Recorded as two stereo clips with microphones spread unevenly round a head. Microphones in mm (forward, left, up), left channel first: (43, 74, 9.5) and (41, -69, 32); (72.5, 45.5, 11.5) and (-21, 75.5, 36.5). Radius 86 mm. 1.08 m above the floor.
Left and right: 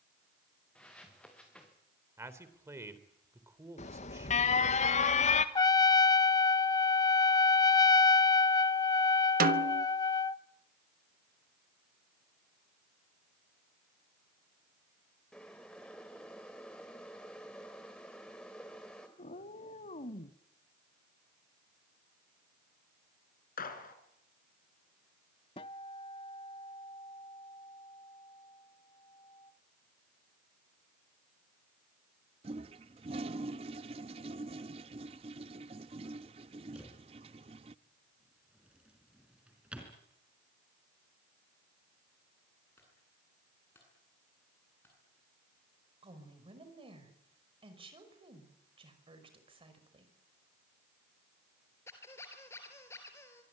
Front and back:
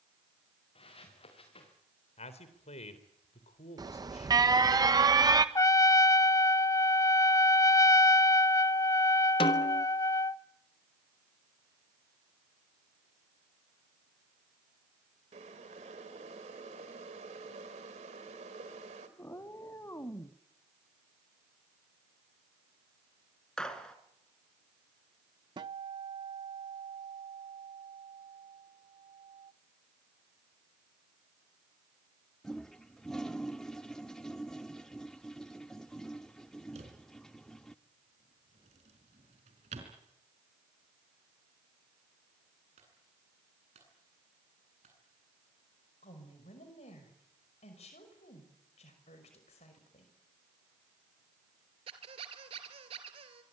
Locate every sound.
0.8 s footsteps: 5° left, 6.5 m
2.2 s a man speaking: 20° right, 3.5 m
3.8 s an alarm: 110° left, 1.5 m
5.5 s a trumpet: 35° left, 0.5 m
9.4 s a snare drum: 65° right, 1.3 m
15.3 s boiling: 175° left, 3 m
19.2 s a cat meowing: 50° left, 1.4 m
23.6 s a gunshot: 70° left, 3.5 m
25.6 s a guitar: 155° left, 0.7 m
32.4 s a toilet flushing: 115° right, 0.5 m
36.8 s a drawer: 175° right, 4 m
42.8 s a clunk: 170° left, 9 m
46.0 s a woman speaking: 40° right, 6 m
51.9 s a squeak: 170° left, 2.5 m